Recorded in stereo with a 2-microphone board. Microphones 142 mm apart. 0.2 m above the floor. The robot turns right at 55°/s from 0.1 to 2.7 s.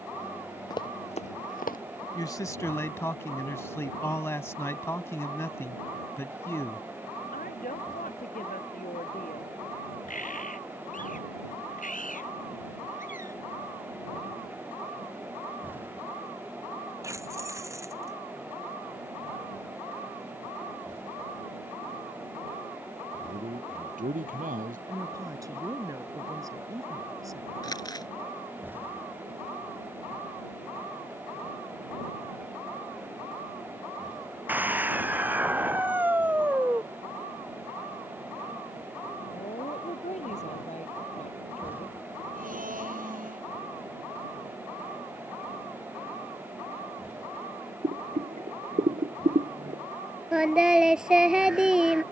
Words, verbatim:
Your sister lay talking in her sleep all last night, talking of nothing but you. I don't want to give up the ordeal. Dirty canals. In reply to your note of Wednesday evening, said Monday, let's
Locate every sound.
0.7 s running footsteps: 30° left (ahead or behind); by 1.8 s 85° left
2.1 s a man speaking: 25° left (ahead or behind); by 6.8 s 20° left (ahead or behind)
7.3 s a woman speaking: 85° left
10.1 s a bird: 70° left (ahead or behind)
17.0 s keys jangling: 20° right (ahead or behind)
23.1 s a man speaking: 70° right (ahead or behind)
24.9 s a woman speaking: 25° right (ahead or behind)
27.6 s crumpling: 30° left (ahead or behind)
34.5 s a scream: 10° right (ahead or behind)
39.3 s a woman speaking: 55° left (ahead or behind)
42.3 s a blender: 75° right (ahead or behind)
47.8 s boiling: 70° right (ahead or behind)
50.3 s singing: 5° right (ahead or behind)